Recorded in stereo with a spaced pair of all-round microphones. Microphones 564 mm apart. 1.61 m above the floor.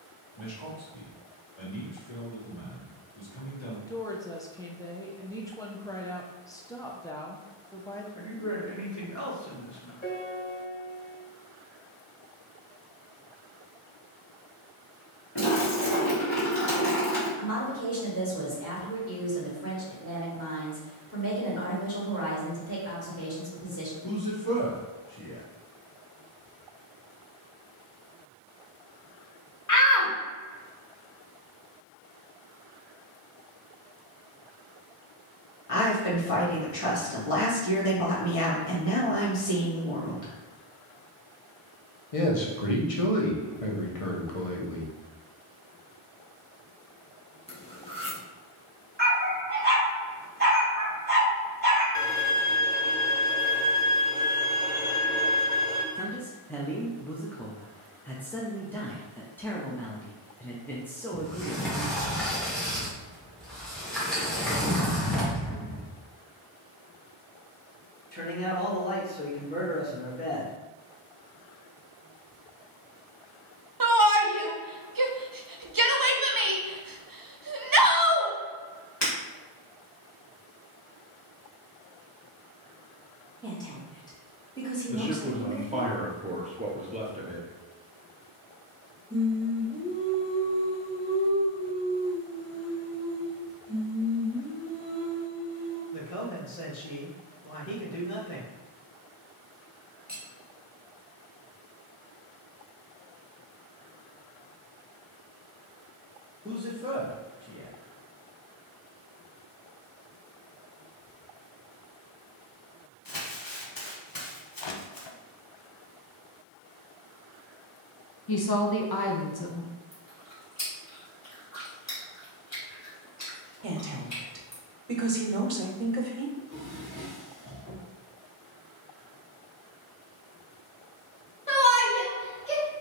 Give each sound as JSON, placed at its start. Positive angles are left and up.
{"t": 0.4, "sound": "a man speaking", "side_deg": 55, "distance_m": 1.9}
{"t": 3.9, "sound": "a woman speaking", "side_deg": 5, "distance_m": 0.7}
{"t": 8.2, "sound": "a man speaking", "side_deg": 30, "distance_m": 1.4}
{"t": 10.0, "sound": "a piano", "side_deg": 15, "distance_m": 1.0}
{"t": 15.3, "sound": "a splash", "side_deg": 45, "distance_m": 2.0}
{"t": 17.4, "sound": "a woman speaking", "side_deg": 25, "distance_m": 2.0}
{"t": 24.0, "sound": "a man speaking", "side_deg": 40, "distance_m": 1.8}
{"t": 29.7, "sound": "a shout", "side_deg": 35, "distance_m": 0.6}
{"t": 35.7, "sound": "a woman speaking", "side_deg": 70, "distance_m": 1.7}
{"t": 42.1, "sound": "a man speaking", "side_deg": 75, "distance_m": 1.0}
{"t": 47.5, "sound": "cutlery clinking", "side_deg": 10, "distance_m": 1.0}
{"t": 49.0, "sound": "a dog barking", "side_deg": -15, "distance_m": 1.4}
{"t": 52.0, "sound": "a violin", "side_deg": 60, "distance_m": 0.6}
{"t": 56.0, "sound": "a man speaking", "side_deg": 5, "distance_m": 0.7}
{"t": 61.1, "sound": "a sliding door", "side_deg": 0, "distance_m": 1.2}
{"t": 68.1, "sound": "a man speaking", "side_deg": 15, "distance_m": 1.7}
{"t": 73.8, "sound": "a shout", "side_deg": -40, "distance_m": 0.7}
{"t": 79.0, "sound": "breaking glass", "side_deg": 30, "distance_m": 1.9}
{"t": 83.4, "sound": "a woman speaking", "side_deg": 5, "distance_m": 1.9}
{"t": 84.9, "sound": "a man speaking", "side_deg": -10, "distance_m": 0.9}
{"t": 89.1, "sound": "singing", "side_deg": -10, "distance_m": 1.9}
{"t": 95.9, "sound": "a man speaking", "side_deg": 80, "distance_m": 1.2}
{"t": 100.1, "sound": "cutlery clinking", "side_deg": -15, "distance_m": 0.9}
{"t": 106.5, "sound": "a man speaking", "side_deg": -10, "distance_m": 1.4}
{"t": 113.0, "sound": "crumpling", "side_deg": 40, "distance_m": 1.0}
{"t": 114.6, "sound": "crushing", "side_deg": 55, "distance_m": 0.5}
{"t": 118.3, "sound": "a woman speaking", "side_deg": 45, "distance_m": 0.5}
{"t": 119.9, "sound": "chewing", "side_deg": 25, "distance_m": 1.7}
{"t": 123.6, "sound": "a woman speaking", "side_deg": -70, "distance_m": 1.0}
{"t": 126.4, "sound": "a drawer", "side_deg": -20, "distance_m": 1.3}
{"t": 131.5, "sound": "a shout", "side_deg": 10, "distance_m": 2.0}